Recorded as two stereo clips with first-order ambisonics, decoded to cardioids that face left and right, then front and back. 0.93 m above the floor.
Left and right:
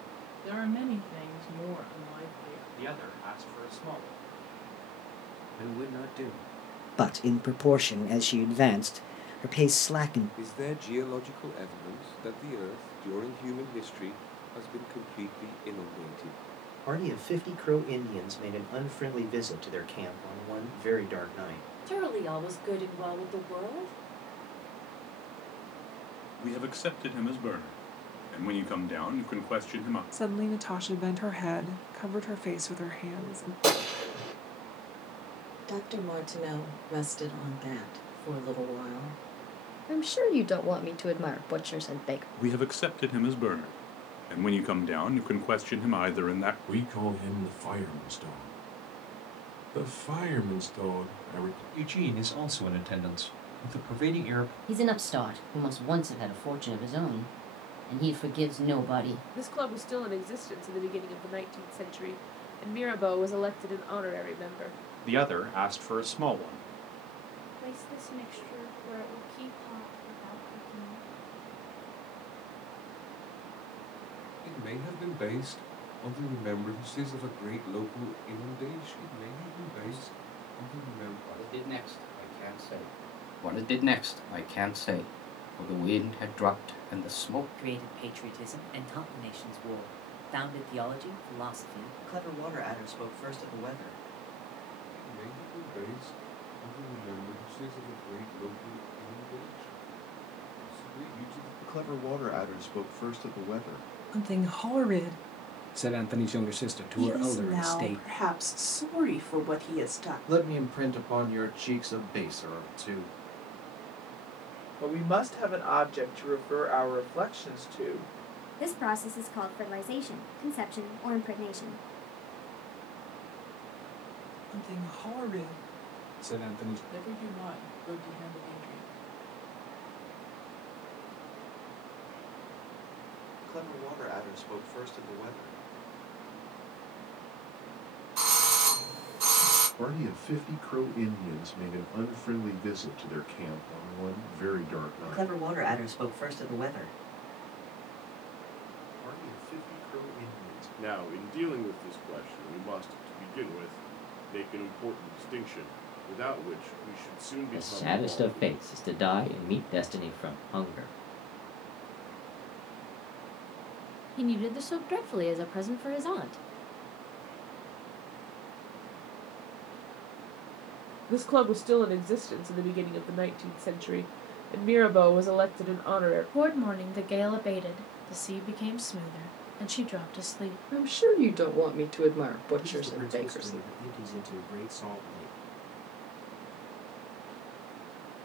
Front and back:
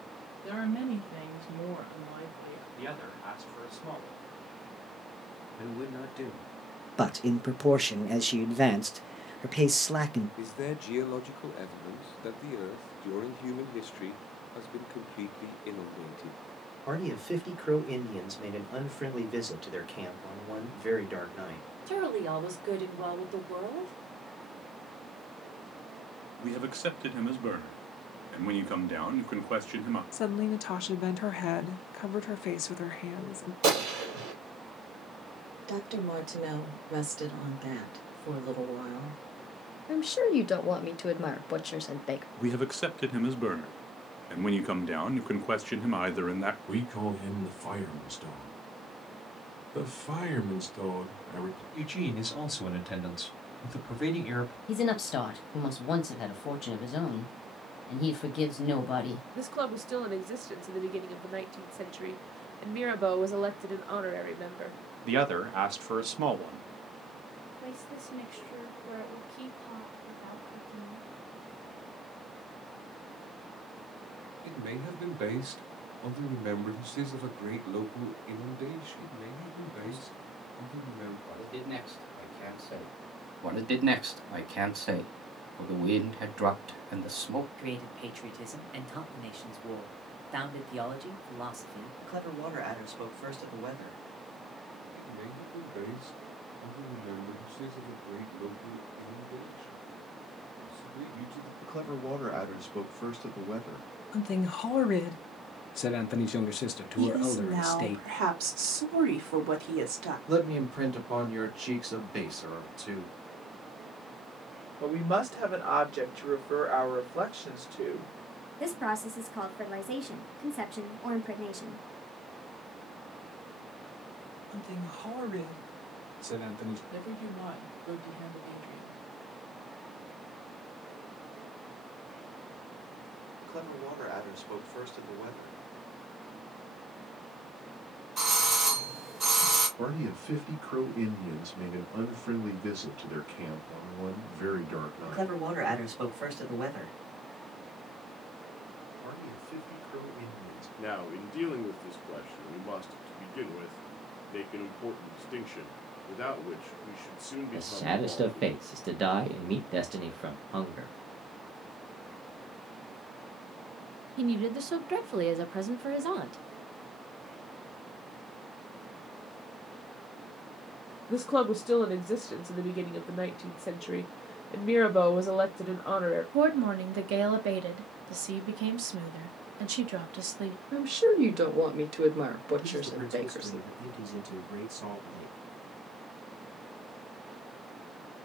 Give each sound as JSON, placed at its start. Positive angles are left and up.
{"t": 0.4, "sound": "a woman speaking", "azimuth_deg": -105, "distance_m": 1.6}
{"t": 2.7, "sound": "a man speaking", "azimuth_deg": -110, "distance_m": 2.5}
{"t": 5.6, "sound": "a man speaking", "azimuth_deg": -85, "distance_m": 1.5}
{"t": 7.0, "sound": "a man speaking", "azimuth_deg": 100, "distance_m": 0.6}
{"t": 10.4, "sound": "a man speaking", "azimuth_deg": 25, "distance_m": 0.6}
{"t": 16.9, "sound": "a man speaking", "azimuth_deg": -105, "distance_m": 1.4}
{"t": 21.9, "sound": "a woman speaking", "azimuth_deg": -175, "distance_m": 2.5}
{"t": 26.4, "sound": "a man speaking", "azimuth_deg": 145, "distance_m": 1.1}
{"t": 30.1, "sound": "a woman speaking", "azimuth_deg": 5, "distance_m": 0.6}
{"t": 33.6, "sound": "a gunshot", "azimuth_deg": -150, "distance_m": 4.0}
{"t": 35.7, "sound": "a woman speaking", "azimuth_deg": -140, "distance_m": 2.5}
{"t": 39.9, "sound": "a woman speaking", "azimuth_deg": 40, "distance_m": 0.6}
{"t": 42.4, "sound": "a man speaking", "azimuth_deg": 95, "distance_m": 0.5}
{"t": 46.7, "sound": "a man speaking", "azimuth_deg": -105, "distance_m": 2.0}
{"t": 51.7, "sound": "a man speaking", "azimuth_deg": -90, "distance_m": 1.7}
{"t": 54.7, "sound": "a woman speaking", "azimuth_deg": -55, "distance_m": 0.9}
{"t": 59.4, "sound": "a woman speaking", "azimuth_deg": 160, "distance_m": 0.6}
{"t": 65.0, "sound": "a man speaking", "azimuth_deg": -140, "distance_m": 1.0}
{"t": 67.6, "sound": "a woman speaking", "azimuth_deg": -135, "distance_m": 2.5}
{"t": 74.4, "sound": "a man speaking", "azimuth_deg": 170, "distance_m": 1.7}
{"t": 79.0, "sound": "a man speaking", "azimuth_deg": -100, "distance_m": 2.5}
{"t": 81.3, "sound": "a man speaking", "azimuth_deg": -120, "distance_m": 2.5}
{"t": 83.4, "sound": "a man speaking", "azimuth_deg": 120, "distance_m": 1.5}
{"t": 87.6, "sound": "a man speaking", "azimuth_deg": -115, "distance_m": 1.5}
{"t": 92.0, "sound": "a man speaking", "azimuth_deg": -150, "distance_m": 2.5}
{"t": 95.0, "sound": "a man speaking", "azimuth_deg": -175, "distance_m": 1.7}
{"t": 101.6, "sound": "a man speaking", "azimuth_deg": 105, "distance_m": 1.2}
{"t": 104.1, "sound": "a man speaking", "azimuth_deg": -15, "distance_m": 0.5}
{"t": 107.0, "sound": "a woman speaking", "azimuth_deg": 180, "distance_m": 2.0}
{"t": 110.3, "sound": "a man speaking", "azimuth_deg": -120, "distance_m": 2.5}
{"t": 114.8, "sound": "a woman speaking", "azimuth_deg": -160, "distance_m": 2.5}
{"t": 118.6, "sound": "a woman speaking", "azimuth_deg": 105, "distance_m": 1.3}
{"t": 124.5, "sound": "a man speaking", "azimuth_deg": -155, "distance_m": 3.0}
{"t": 126.9, "sound": "a woman speaking", "azimuth_deg": -150, "distance_m": 2.5}
{"t": 133.4, "sound": "a man speaking", "azimuth_deg": -145, "distance_m": 3.5}
{"t": 138.2, "sound": "a doorbell", "azimuth_deg": -115, "distance_m": 3.0}
{"t": 139.8, "sound": "a man speaking", "azimuth_deg": -150, "distance_m": 3.0}
{"t": 145.1, "sound": "a man speaking", "azimuth_deg": -140, "distance_m": 3.5}
{"t": 149.0, "sound": "a man speaking", "azimuth_deg": -135, "distance_m": 3.5}
{"t": 150.8, "sound": "a man speaking", "azimuth_deg": -60, "distance_m": 0.9}
{"t": 157.5, "sound": "a man speaking", "azimuth_deg": 120, "distance_m": 0.7}
{"t": 164.2, "sound": "a woman speaking", "azimuth_deg": 175, "distance_m": 0.6}
{"t": 171.1, "sound": "a woman speaking", "azimuth_deg": -85, "distance_m": 0.5}
{"t": 176.3, "sound": "a woman speaking", "azimuth_deg": 180, "distance_m": 1.5}
{"t": 180.7, "sound": "a woman speaking", "azimuth_deg": -135, "distance_m": 1.5}
{"t": 182.6, "sound": "a man speaking", "azimuth_deg": -145, "distance_m": 4.0}